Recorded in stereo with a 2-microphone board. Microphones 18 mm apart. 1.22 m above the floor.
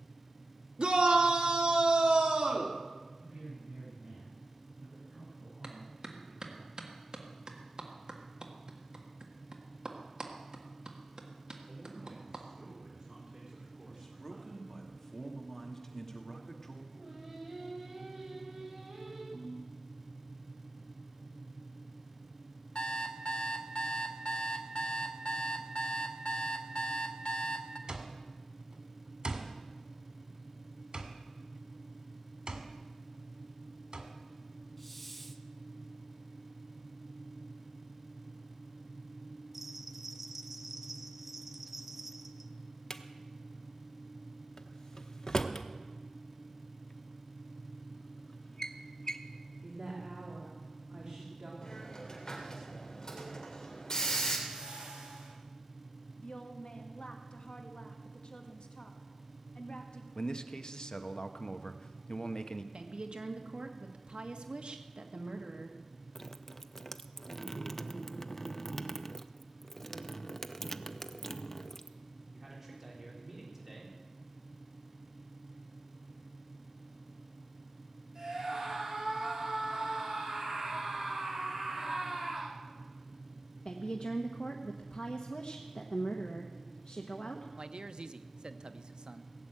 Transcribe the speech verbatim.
When this case is settled, I'll come over and we'll make any... And we adjourn the court with the pious wish that the murderer... You had a tricked idea at the meeting today. And we adjourn the court with the pious wish that the murderer should go out. My dear Zizi, said Tubby's son.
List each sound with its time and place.
0.8 s a shout: 75° right (ahead or behind), 2 m; by 2.8 s 80° right, 3 m
3.2 s a man speaking: 75° right (ahead or behind), 9.5 m
5.6 s a clap: 40° right (ahead or behind), 1.7 m
11.7 s a man speaking: 50° right (ahead or behind), 3.5 m
13.9 s a man speaking: 25° left (ahead or behind), 2 m
16.9 s singing: 25° right (ahead or behind), 6.5 m
19.3 s a ringtone: 50° left (ahead or behind), 3 m
22.8 s an alarm clock: 70° left (ahead or behind), 1.2 m
27.9 s an alarm clock: 55° right (ahead or behind), 1.6 m
34.8 s a hiss: 10° left (ahead or behind), 0.7 m
39.5 s a bell: 15° right (ahead or behind), 0.6 m
42.9 s a drawer: 40° left (ahead or behind), 0.8 m
49.6 s a woman speaking: 55° right (ahead or behind), 2.5 m
51.6 s a hiss: 40° left (ahead or behind), 3 m
54.5 s a whoosh: 85° right, 6.5 m
56.2 s a woman speaking: 70° left (ahead or behind), 1.8 m
60.1 s a man speaking: 50° left (ahead or behind), 0.9 m
62.7 s a woman speaking: 80° right, 1.5 m
66.2 s dripping: 20° left (ahead or behind), 0.5 m
72.3 s a man speaking: 15° right (ahead or behind), 4 m
78.2 s a scream: 30° right (ahead or behind), 5 m
83.7 s a woman speaking: 80° left, 1.0 m
87.6 s a man speaking: 55° right (ahead or behind), 0.7 m